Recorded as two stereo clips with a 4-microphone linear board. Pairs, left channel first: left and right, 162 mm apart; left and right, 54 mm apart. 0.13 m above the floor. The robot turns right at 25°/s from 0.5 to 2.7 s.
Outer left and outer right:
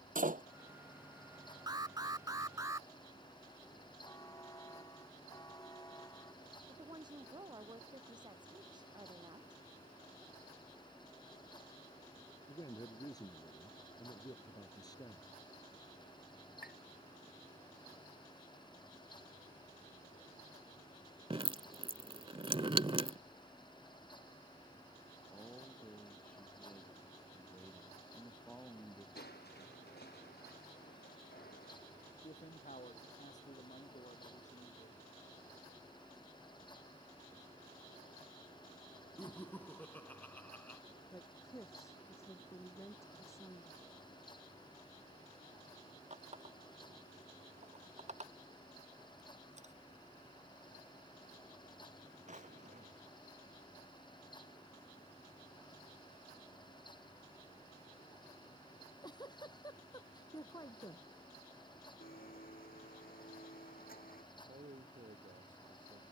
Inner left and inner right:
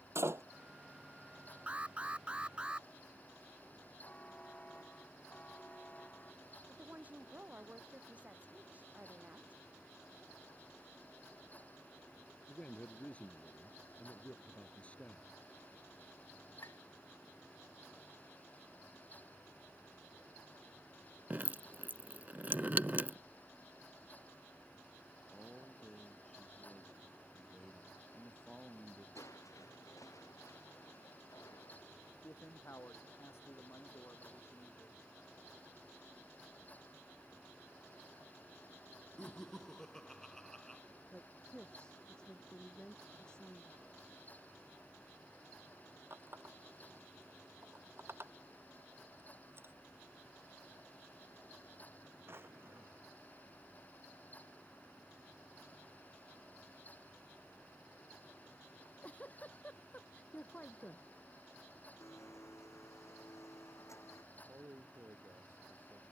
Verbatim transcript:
the ones we grow are worth fifty cents each, are they not? The wind had risen a little, and it whipped about the sky. Within Howard, asked through the money door that was needed. But kiss has been meant to see. You're quite good. Very good, yes.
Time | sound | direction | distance
0.1 | a door slam | 55° right (ahead or behind) | ?
1.7 | an alarm | 25° right (ahead or behind) | ?
4.0 | a buzzer | 25° left (ahead or behind) | ?
6.7 | a woman speaking | 30° right (ahead or behind) | ?
12.5 | a man speaking | 25° left (ahead or behind) | ?
16.6 | tapping | 80° left | ?
21.3 | dripping | 35° right (ahead or behind) | ?
25.3 | a man speaking | 10° left (ahead or behind) | ?
29.1 | crushing | 85° left | ?
32.2 | a man speaking | 50° left (ahead or behind) | ?
39.2 | laughter | 10° left (ahead or behind) | ?
41.1 | a woman speaking | 15° left (ahead or behind) | ?
46.1 | a running tap | 45° right (ahead or behind) | ?
52.3 | a drawer | 45° right (ahead or behind) | ?
58.7 | a giggle | 25° left (ahead or behind) | ?
62.0 | a blender | 65° left (ahead or behind) | ?
64.3 | a man speaking | 55° right (ahead or behind) | ?